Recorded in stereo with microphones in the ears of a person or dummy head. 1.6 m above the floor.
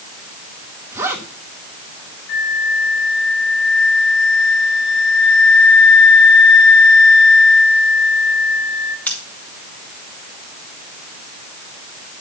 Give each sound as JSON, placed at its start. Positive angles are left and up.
{"t": 0.9, "sound": "a zipper", "side_deg": -15, "distance_m": 3.5}
{"t": 2.3, "sound": "a flute", "side_deg": 70, "distance_m": 3.0}
{"t": 9.1, "sound": "scissors", "side_deg": 5, "distance_m": 3.5}